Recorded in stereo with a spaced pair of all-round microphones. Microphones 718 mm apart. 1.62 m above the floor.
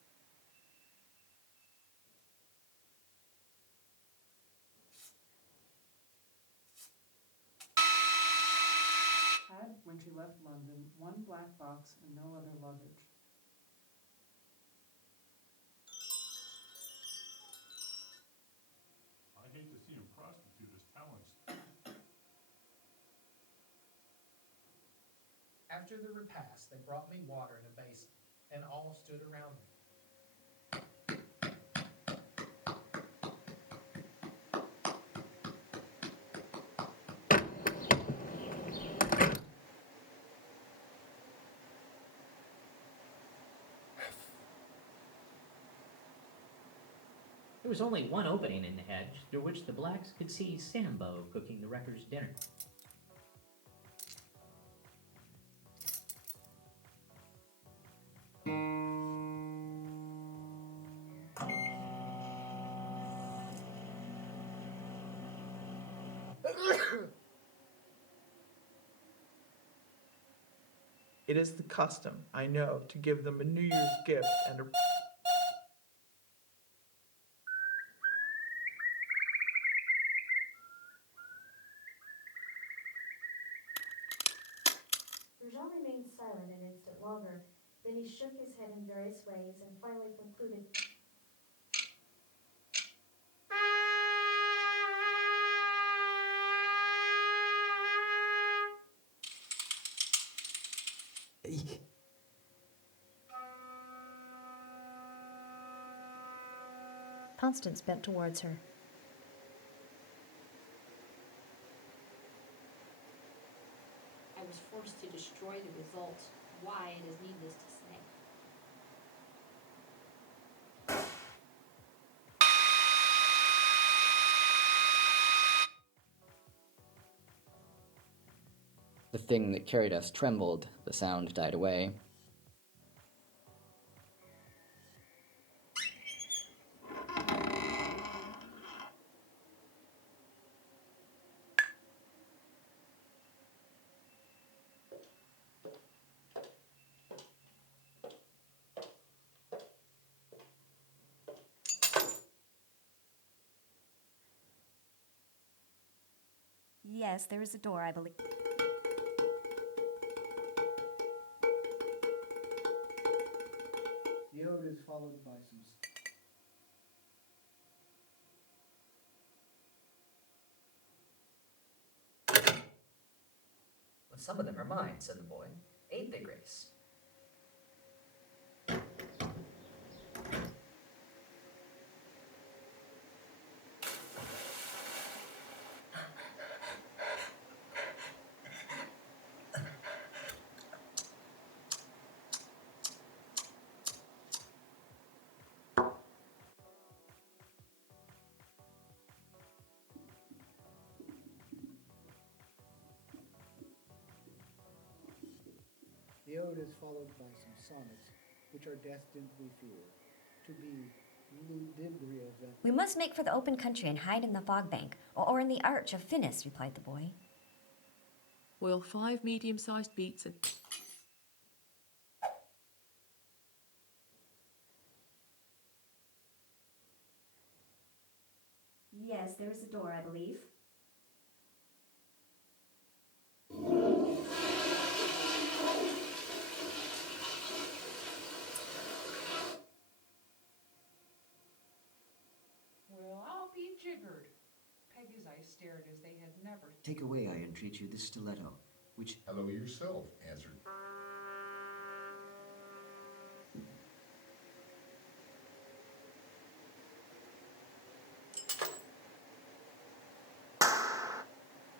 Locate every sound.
4.9 s tearing paper: centre (ahead or behind), 10 m
7.8 s a drill: 30° right (ahead or behind), 1.6 m
9.5 s a woman speaking: 5° right (ahead or behind), 4 m
15.9 s a chime: 5° left (ahead or behind), 2.5 m
19.4 s a man speaking: 10° right (ahead or behind), 9.5 m
21.5 s a cough: 10° left (ahead or behind), 8 m
25.7 s a man speaking: 10° right (ahead or behind), 9.5 m
30.7 s a clap: centre (ahead or behind), 7.5 m
37.3 s a bird: 10° left (ahead or behind), 0.8 m
44.0 s whispering: 50° left (ahead or behind), 0.7 m
47.6 s a man speaking: 60° right (ahead or behind), 1.9 m
52.4 s keys jangling: 45° right (ahead or behind), 1.2 m
58.5 s a guitar: 15° left (ahead or behind), 5.5 m
61.4 s a microwave: 5° left (ahead or behind), 1.8 m
66.4 s a sneeze: 70° right (ahead or behind), 1.2 m
71.3 s a woman speaking: 70° right (ahead or behind), 1.5 m
73.7 s an alarm clock: 55° right (ahead or behind), 5.5 m
77.5 s a bird: 55° right (ahead or behind), 6.5 m
80.5 s a bird: 30° right (ahead or behind), 6.5 m
83.8 s a crack: 10° left (ahead or behind), 1.2 m
85.4 s a woman speaking: 25° right (ahead or behind), 7.5 m
90.7 s ticking: 15° right (ahead or behind), 1.9 m
93.5 s a trumpet: 60° right (ahead or behind), 5.5 m
99.2 s typing on a keyboard: 50° right (ahead or behind), 6 m
101.4 s breathing: centre (ahead or behind), 1.6 m
103.3 s a flute: 50° right (ahead or behind), 2.5 m
107.4 s a woman speaking: 45° left (ahead or behind), 0.6 m
114.4 s a woman speaking: 10° left (ahead or behind), 6 m
120.9 s a gunshot: 5° left (ahead or behind), 1.6 m
122.4 s a drill: 75° right (ahead or behind), 0.7 m
129.1 s a man speaking: 10° right (ahead or behind), 0.8 m
135.8 s a squeak: 30° left (ahead or behind), 1.3 m
141.6 s tapping: 65° right (ahead or behind), 0.6 m
144.9 s footsteps: 20° right (ahead or behind), 4 m; by 151.5 s 70° right (ahead or behind), 4 m
151.7 s breaking glass: 65° right (ahead or behind), 2.5 m
156.8 s a woman speaking: 35° right (ahead or behind), 0.6 m
158.2 s dishes clattering: 25° right (ahead or behind), 2.5 m
164.3 s a man speaking: 35° right (ahead or behind), 3 m
165.8 s a clink: 55° right (ahead or behind), 1.6 m
172.3 s an alarm: 70° right (ahead or behind), 1.8 m
174.1 s a man speaking: 55° right (ahead or behind), 6 m
178.7 s a bird: 10° right (ahead or behind), 5 m
183.8 s a splash: 40° right (ahead or behind), 2.5 m
185.9 s breathing: 70° right (ahead or behind), 5 m
191.0 s ticking: 5° right (ahead or behind), 3 m
195.8 s a thud: 15° right (ahead or behind), 2.5 m
199.9 s boiling: 30° right (ahead or behind), 3.5 m
206.3 s a man speaking: 10° right (ahead or behind), 1.8 m
212.6 s a woman speaking: 40° left (ahead or behind), 1.0 m
218.6 s a woman speaking: 25° left (ahead or behind), 0.5 m
220.4 s breaking glass: centre (ahead or behind), 7 m
222.2 s a whoosh: 40° right (ahead or behind), 1.8 m
228.9 s a woman speaking: 20° right (ahead or behind), 4 m
233.5 s a toilet flushing: centre (ahead or behind), 7 m
238.5 s scissors: 50° right (ahead or behind), 3.5 m
242.9 s a woman speaking: 15° right (ahead or behind), 8 m
246.8 s a man speaking: 25° right (ahead or behind), 2 m
249.3 s a man speaking: 35° right (ahead or behind), 6 m
250.7 s a trumpet: 20° right (ahead or behind), 2.5 m
253.5 s a thud: 5° right (ahead or behind), 7 m
258.3 s breaking glass: 55° right (ahead or behind), 3.5 m
260.6 s a clap: 5° right (ahead or behind), 1.2 m